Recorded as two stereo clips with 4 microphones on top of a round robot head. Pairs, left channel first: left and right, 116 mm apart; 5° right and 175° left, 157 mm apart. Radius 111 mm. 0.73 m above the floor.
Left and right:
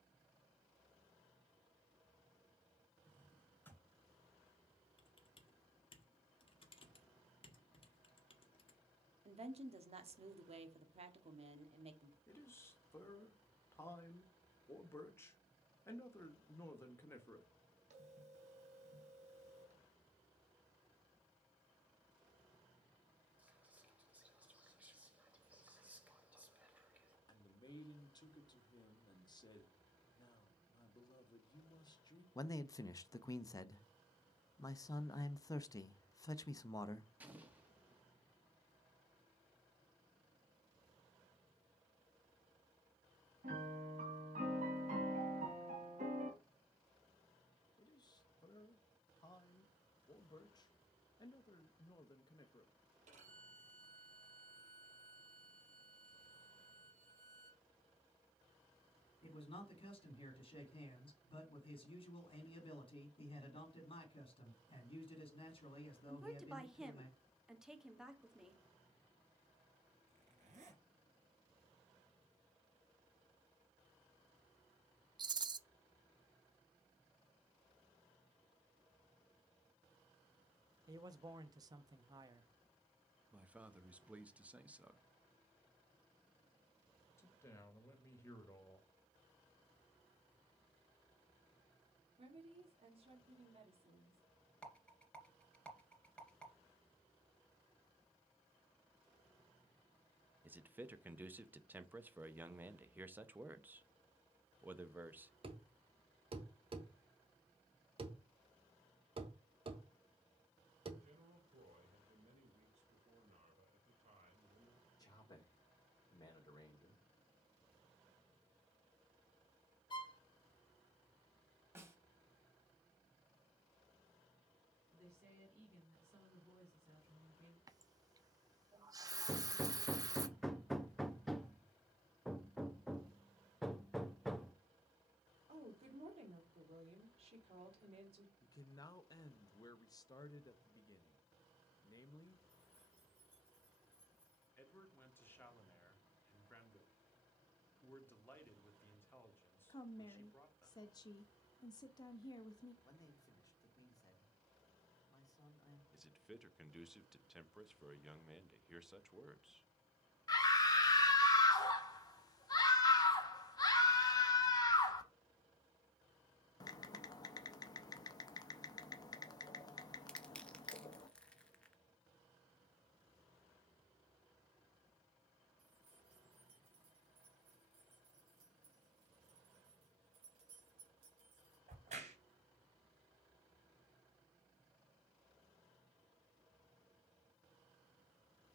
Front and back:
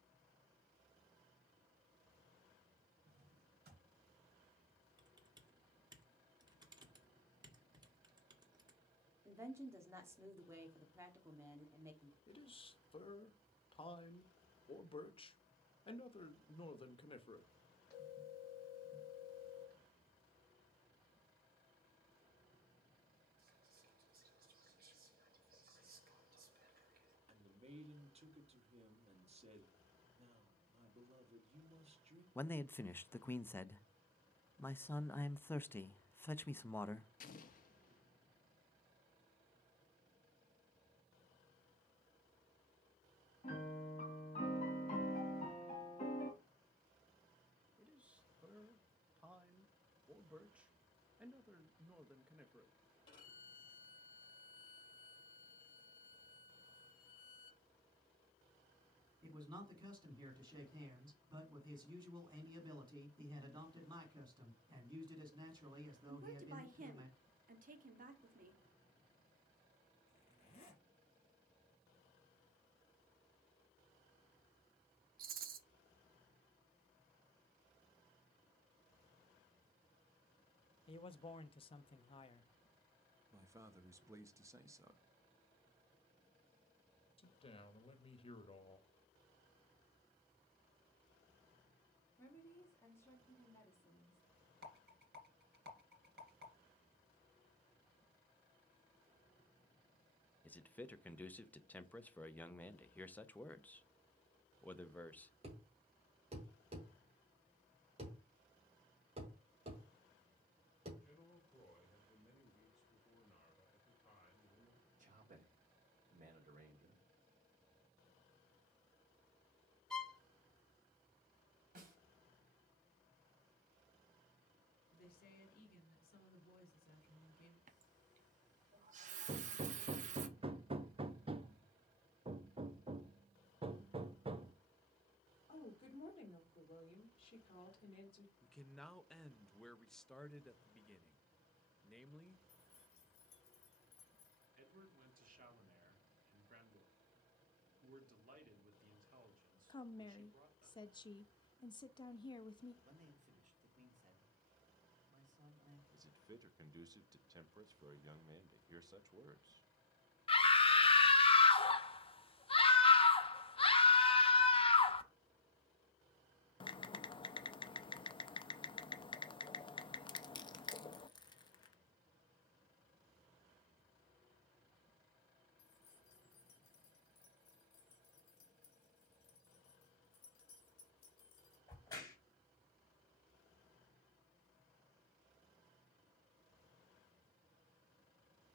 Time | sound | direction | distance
3.1 | a drawer | 165° left | 2.5 m
5.0 | typing on a keyboard | 120° left | 1.6 m
9.2 | a woman speaking | 110° right | 1.3 m
12.3 | a man speaking | 30° left | 1.2 m
17.9 | a phone ringing | 80° right | 3 m
23.4 | whispering | 165° right | 2.5 m
27.3 | a man speaking | 135° left | 1.6 m
32.4 | a man speaking | 65° left | 0.5 m
37.2 | an explosion | 15° right | 0.9 m
43.4 | a piano | 60° right | 3 m
47.8 | a man speaking | 100° left | 0.8 m
53.1 | a violin | 70° right | 4 m
59.2 | a man speaking | 115° left | 2.5 m
66.1 | a woman speaking | 175° right | 1.7 m
70.1 | a zipper | 65° right | 2.5 m
75.2 | a rattle | 140° right | 0.6 m
80.9 | a man speaking | 45° right | 0.7 m
83.3 | a man speaking | 150° right | 0.9 m
87.2 | a man speaking | 30° left | 1.3 m
92.2 | a woman speaking | 75° right | 1.9 m
94.6 | a rattle | 170° left | 2.5 m
100.4 | a man speaking | 60° right | 0.7 m
105.4 | a thud | 125° right | 1.6 m
111.0 | a man speaking | 85° right | 3 m
115.0 | a man speaking | 145° left | 1.7 m
119.9 | a violin | 80° left | 1.1 m
121.8 | a snare drum | 155° right | 2.5 m
124.9 | a woman speaking | 20° right | 3 m
127.7 | a running tap | 145° right | 0.7 m
129.3 | hammering | straight behind | 0.8 m
135.5 | a woman speaking | 60° right | 2 m
138.4 | a man speaking | 80° left | 0.6 m
142.5 | keys jangling | 15° right | 2 m
144.6 | a man speaking | 160° left | 1.9 m
149.7 | a woman speaking | 50° left | 0.6 m
152.8 | a man speaking | 145° left | 1.8 m
155.9 | a man speaking | 170° right | 0.8 m
160.3 | a scream | 40° left | 1.1 m
166.6 | typing on a keyboard | 45° left | 0.6 m
170.1 | crushing | 15° left | 0.8 m
175.6 | keys jangling | 35° right | 3 m
181.7 | a crack | 70° right | 4 m